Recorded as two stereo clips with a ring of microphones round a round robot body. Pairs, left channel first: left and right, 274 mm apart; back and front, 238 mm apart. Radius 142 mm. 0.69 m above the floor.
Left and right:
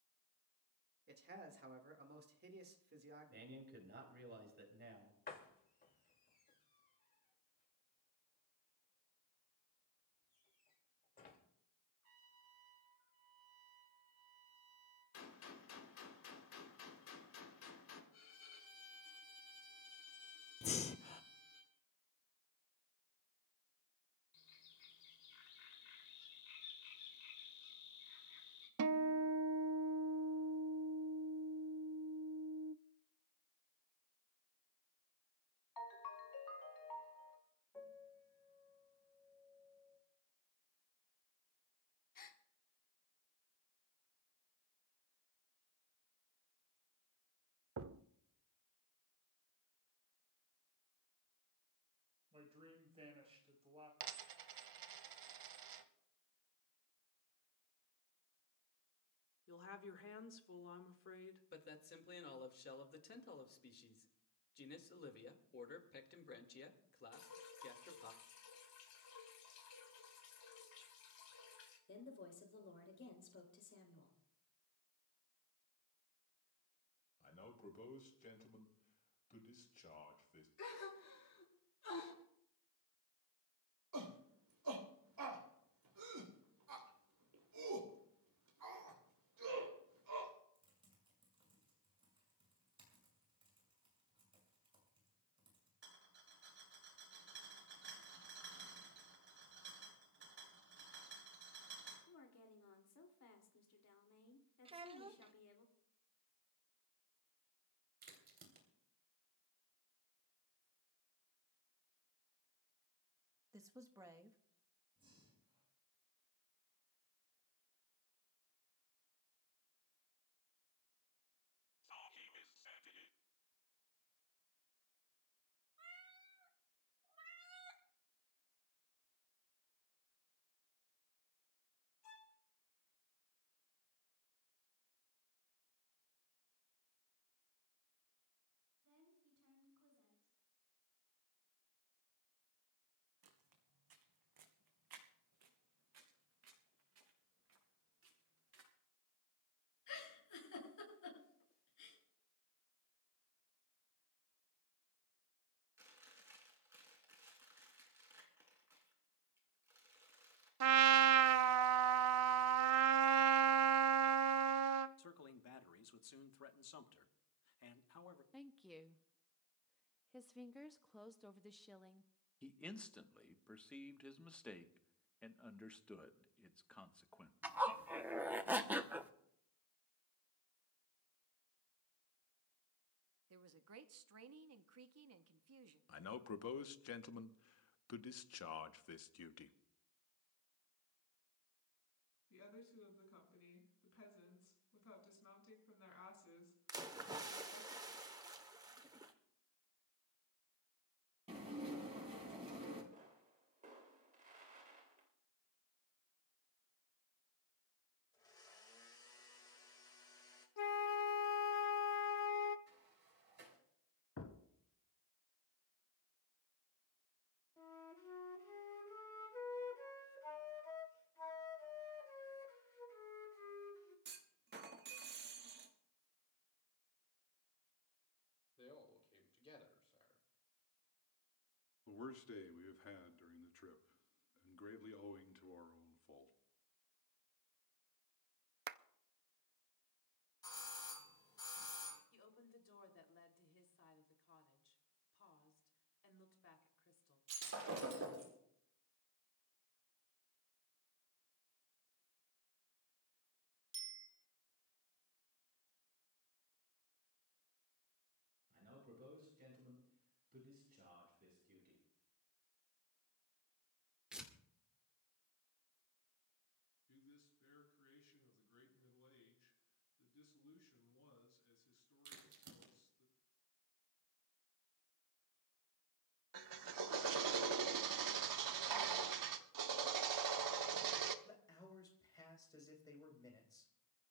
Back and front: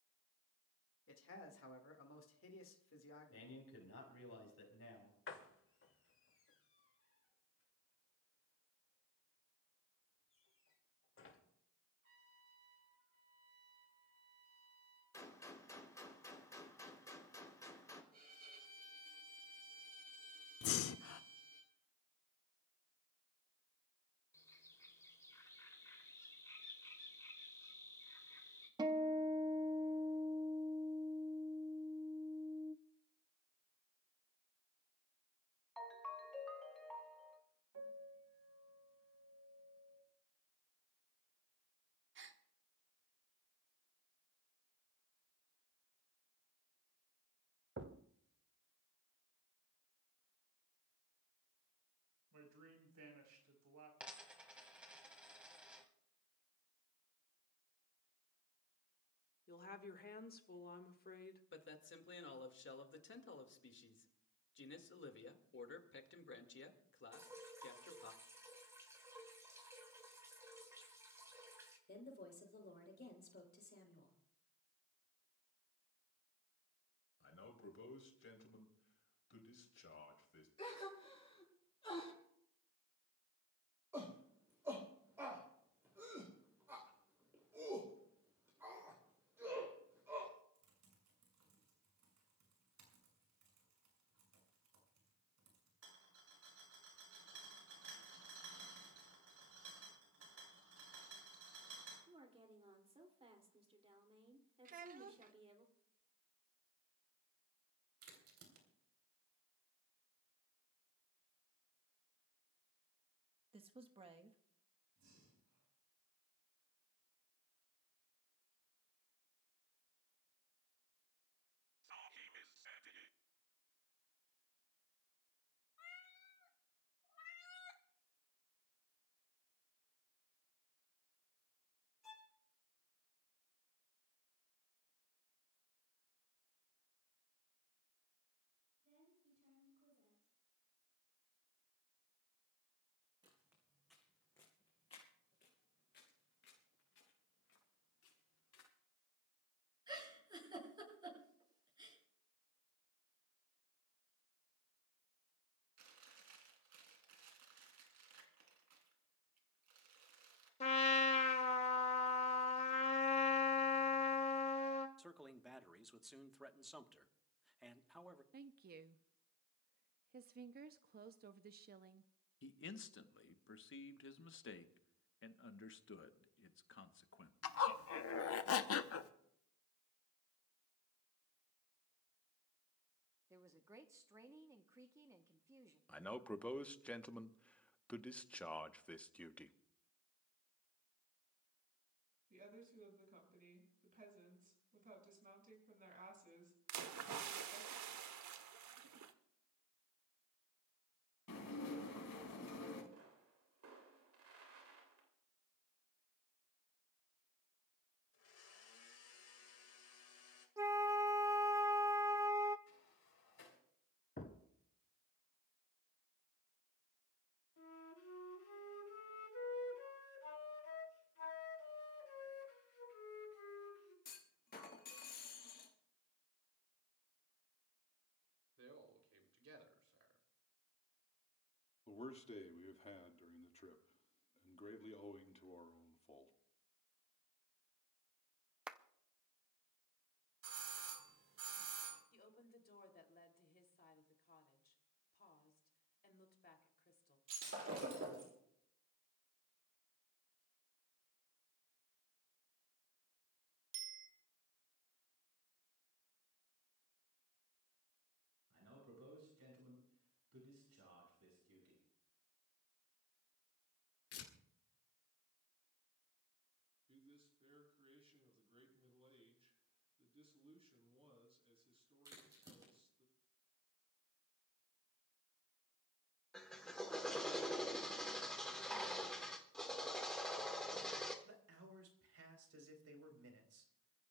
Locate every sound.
1.1 s a man speaking: 140° right, 1.8 m
3.3 s a man speaking: 140° right, 5 m
5.3 s a door slam: 150° left, 2.5 m
12.0 s a trumpet: 55° right, 3.5 m
15.1 s a gunshot: 105° left, 2.5 m
18.1 s a violin: 50° left, 7.5 m
20.6 s breathing: 155° left, 0.6 m
24.3 s a bird: 105° left, 3 m
28.8 s a guitar: 70° right, 0.6 m
35.8 s a ringtone: 90° left, 3.5 m
37.7 s a piano: 10° left, 4 m
42.1 s a gasp: 35° left, 1.3 m
47.8 s a thud: 50° right, 0.6 m
52.3 s a man speaking: 20° right, 5 m
54.0 s a dropped coin: 85° right, 1.0 m
59.5 s a woman speaking: 130° left, 1.6 m
61.5 s a man speaking: 145° left, 2.0 m
67.1 s dripping: 80° left, 4 m
71.9 s a woman speaking: 135° left, 3 m
77.2 s a man speaking: 150° left, 4.5 m
80.6 s a gasp: 110° left, 7 m
83.9 s a shout: 80° right, 3 m
90.5 s typing on a keyboard: 20° right, 6.5 m
95.8 s a rattle: 40° right, 7.5 m
102.1 s a woman speaking: 65° left, 2.5 m
104.7 s a child speaking: 30° right, 0.7 m
108.0 s a crack: 30° right, 3 m
113.5 s a woman speaking: 25° right, 1.0 m
115.0 s breathing: 20° right, 7 m
121.8 s whispering: 25° left, 0.7 m
125.8 s a cat meowing: 160° right, 1.0 m
132.0 s a violin: 90° left, 8 m
138.8 s a woman speaking: 60° right, 7.5 m
143.2 s footsteps: 75° right, 2 m; by 148.7 s 140° right, 5.5 m
149.9 s a giggle: 70° left, 8 m
155.8 s chewing: 10° right, 3 m
160.6 s a trumpet: 115° right, 0.5 m
165.0 s a man speaking: 90° left, 1.2 m
168.3 s a woman speaking: straight ahead, 0.5 m
172.4 s a man speaking: 175° left, 1.0 m
177.4 s a zipper: 175° right, 0.8 m
183.3 s a woman speaking: 75° right, 0.9 m
185.9 s a man speaking: 95° left, 0.9 m
192.3 s a woman speaking: 55° left, 6 m
196.7 s a splash: 15° right, 0.9 m
201.3 s dishes clattering: 160° right, 4.5 m
202.9 s a pop: 30° right, 3 m
208.1 s a blender: 165° left, 2.0 m
210.6 s a flute: 80° left, 0.8 m
212.7 s a sliding door: 140° right, 5 m
214.2 s a thud: 125° left, 1.7 m
217.6 s a flute: 170° left, 3 m
224.1 s a clunk: 135° right, 1.5 m
228.6 s a man speaking: 20° left, 3 m
231.9 s a man speaking: 120° left, 1.7 m
238.7 s a clap: 85° right, 0.5 m
240.4 s a doorbell: 15° left, 3 m
242.1 s a woman speaking: 135° left, 3 m
247.3 s breaking glass: 50° right, 6.5 m
253.7 s a bicycle bell: 15° right, 4 m
258.5 s a man speaking: 35° right, 6 m
264.1 s tearing paper: 175° right, 2 m
266.9 s a man speaking: 65° left, 8.5 m
272.1 s a crack: 75° right, 4 m
276.3 s a drill: 90° right, 1.0 m
281.2 s a man speaking: 15° left, 4 m